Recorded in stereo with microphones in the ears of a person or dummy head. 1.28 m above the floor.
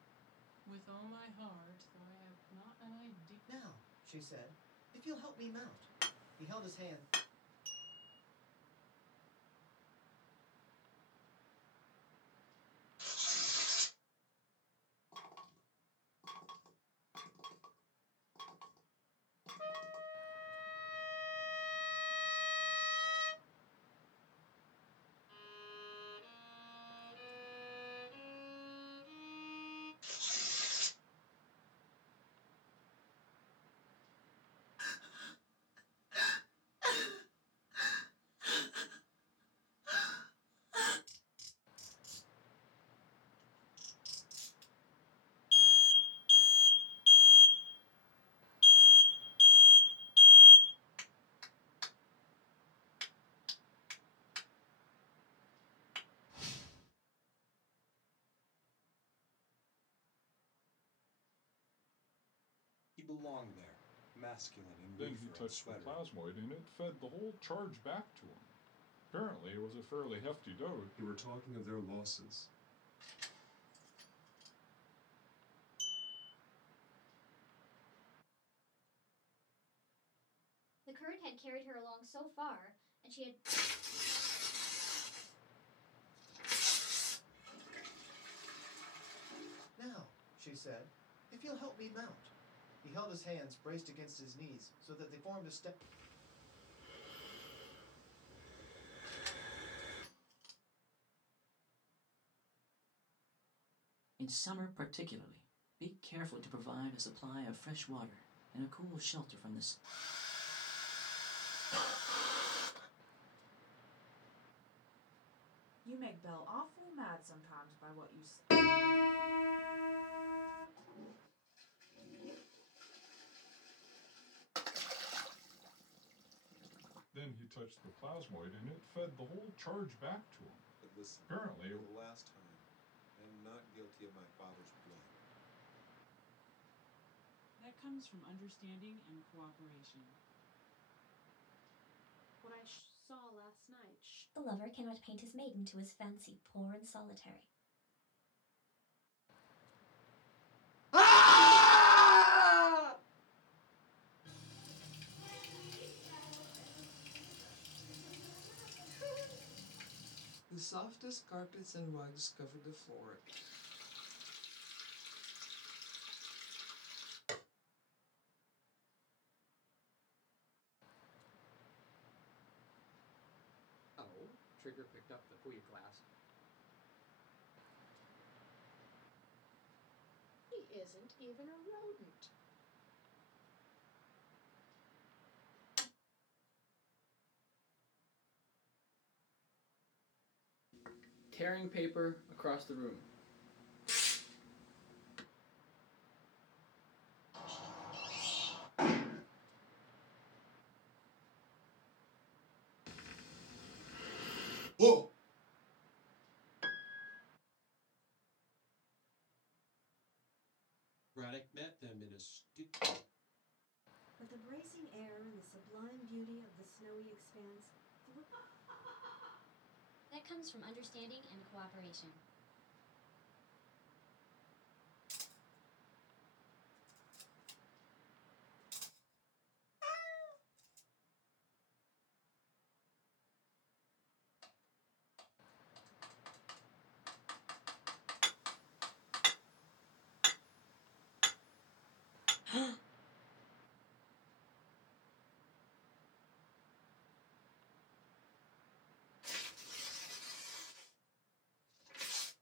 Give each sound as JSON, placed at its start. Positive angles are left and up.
{"t": 0.7, "sound": "a woman speaking", "side_deg": -75, "distance_m": 0.7}
{"t": 3.5, "sound": "a man speaking", "side_deg": -30, "distance_m": 1.6}
{"t": 6.0, "sound": "hammering", "side_deg": 55, "distance_m": 0.9}
{"t": 7.7, "sound": "a clink", "side_deg": 10, "distance_m": 1.3}
{"t": 13.0, "sound": "tearing paper", "side_deg": -5, "distance_m": 1.5}
{"t": 15.1, "sound": "knocking", "side_deg": 10, "distance_m": 1.1}
{"t": 19.6, "sound": "a trumpet", "side_deg": -20, "distance_m": 1.4}
{"t": 25.3, "sound": "a violin", "side_deg": -5, "distance_m": 2.0}
{"t": 30.0, "sound": "tearing paper", "side_deg": 60, "distance_m": 1.2}
{"t": 34.8, "sound": "crying", "side_deg": 5, "distance_m": 1.4}
{"t": 41.1, "sound": "cutlery clinking", "side_deg": 15, "distance_m": 0.9}
{"t": 45.5, "sound": "an alarm", "side_deg": 65, "distance_m": 0.8}
{"t": 51.0, "sound": "a clap", "side_deg": -5, "distance_m": 1.7}
{"t": 56.3, "sound": "a whoosh", "side_deg": -5, "distance_m": 1.6}
{"t": 63.0, "sound": "a man speaking", "side_deg": 40, "distance_m": 0.9}
{"t": 65.0, "sound": "a man speaking", "side_deg": 30, "distance_m": 0.5}
{"t": 71.0, "sound": "a man speaking", "side_deg": -5, "distance_m": 1.8}
{"t": 73.0, "sound": "keys jangling", "side_deg": -15, "distance_m": 1.7}
{"t": 75.8, "sound": "a clink", "side_deg": -5, "distance_m": 1.9}
{"t": 80.9, "sound": "a woman speaking", "side_deg": 5, "distance_m": 1.3}
{"t": 83.5, "sound": "tearing paper", "side_deg": 60, "distance_m": 0.9}
{"t": 87.3, "sound": "a toilet flushing", "side_deg": -55, "distance_m": 1.4}
{"t": 89.8, "sound": "a man speaking", "side_deg": 15, "distance_m": 1.2}
{"t": 95.8, "sound": "breathing", "side_deg": -40, "distance_m": 1.4}
{"t": 99.0, "sound": "keys jangling", "side_deg": -15, "distance_m": 0.5}
{"t": 104.2, "sound": "a man speaking", "side_deg": -20, "distance_m": 0.9}
{"t": 109.8, "sound": "a hair dryer", "side_deg": 25, "distance_m": 0.5}
{"t": 111.7, "sound": "breathing", "side_deg": -15, "distance_m": 1.5}
{"t": 115.8, "sound": "a woman speaking", "side_deg": -55, "distance_m": 1.2}
{"t": 118.5, "sound": "a piano", "side_deg": 75, "distance_m": 0.6}
{"t": 120.8, "sound": "a toilet flushing", "side_deg": 50, "distance_m": 1.2}
{"t": 124.5, "sound": "a splash", "side_deg": -20, "distance_m": 0.6}
{"t": 127.1, "sound": "a man speaking", "side_deg": -5, "distance_m": 1.7}
{"t": 130.8, "sound": "a man speaking", "side_deg": 40, "distance_m": 1.0}
{"t": 137.6, "sound": "a woman speaking", "side_deg": -5, "distance_m": 1.9}
{"t": 142.4, "sound": "a woman speaking", "side_deg": 10, "distance_m": 0.6}
{"t": 144.3, "sound": "a woman speaking", "side_deg": 45, "distance_m": 1.1}
{"t": 150.9, "sound": "a scream", "side_deg": 20, "distance_m": 0.6}
{"t": 154.2, "sound": "a running tap", "side_deg": 55, "distance_m": 1.2}
{"t": 160.5, "sound": "a woman speaking", "side_deg": 80, "distance_m": 1.1}
{"t": 163.3, "sound": "a running tap", "side_deg": 70, "distance_m": 0.9}
{"t": 167.3, "sound": "tapping", "side_deg": -45, "distance_m": 0.6}
{"t": 174.0, "sound": "a man speaking", "side_deg": 15, "distance_m": 0.7}
{"t": 180.5, "sound": "a woman speaking", "side_deg": 30, "distance_m": 1.1}
{"t": 185.8, "sound": "tapping", "side_deg": 40, "distance_m": 1.1}
{"t": 190.7, "sound": "tearing paper", "side_deg": 55, "distance_m": 0.6}
{"t": 197.3, "sound": "a squeak", "side_deg": 25, "distance_m": 1.1}
{"t": 198.8, "sound": "hammering", "side_deg": 5, "distance_m": 1.4}
{"t": 202.9, "sound": "breathing", "side_deg": 55, "distance_m": 1.2}
{"t": 204.8, "sound": "a shout", "side_deg": -60, "distance_m": 0.8}
{"t": 206.6, "sound": "a piano", "side_deg": -10, "distance_m": 0.5}
{"t": 211.2, "sound": "a man speaking", "side_deg": 60, "distance_m": 1.4}
{"t": 212.7, "sound": "a door slam", "side_deg": -5, "distance_m": 0.7}
{"t": 214.2, "sound": "a woman speaking", "side_deg": -60, "distance_m": 1.3}
{"t": 218.3, "sound": "laughter", "side_deg": -45, "distance_m": 1.4}
{"t": 220.1, "sound": "a woman speaking", "side_deg": 25, "distance_m": 1.2}
{"t": 225.1, "sound": "a camera shutter", "side_deg": -50, "distance_m": 1.6}
{"t": 229.8, "sound": "a cat meowing", "side_deg": 70, "distance_m": 1.5}
{"t": 234.4, "sound": "typing on a keyboard", "side_deg": 70, "distance_m": 0.9}
{"t": 238.2, "sound": "hammering", "side_deg": -10, "distance_m": 1.9}
{"t": 242.5, "sound": "a gasp", "side_deg": 45, "distance_m": 0.7}
{"t": 249.2, "sound": "tearing paper", "side_deg": 0, "distance_m": 1.0}